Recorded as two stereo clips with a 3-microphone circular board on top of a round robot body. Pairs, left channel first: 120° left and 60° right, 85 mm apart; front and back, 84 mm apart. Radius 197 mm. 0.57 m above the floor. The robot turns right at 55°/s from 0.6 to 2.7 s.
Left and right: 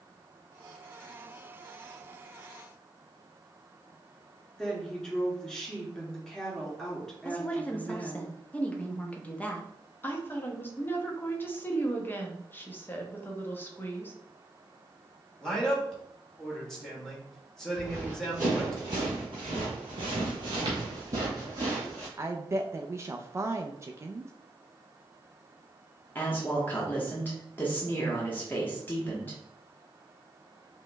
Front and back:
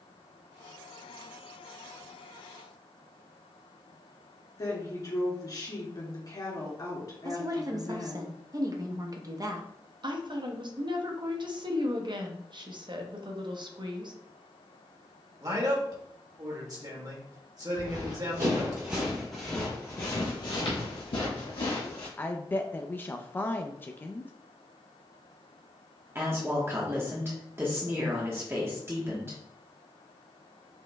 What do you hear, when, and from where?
4.6 s a woman speaking: 35° left, 2 m
7.2 s a woman speaking: 175° right, 1.0 m
10.0 s a woman speaking: straight behind, 1.0 m
15.4 s a man speaking: 160° right, 1.9 m
17.8 s running footsteps: 140° right, 1.2 m; by 22.1 s 5° right, 1.6 m
22.2 s a woman speaking: 45° right, 0.6 m
26.1 s a woman speaking: 160° left, 1.2 m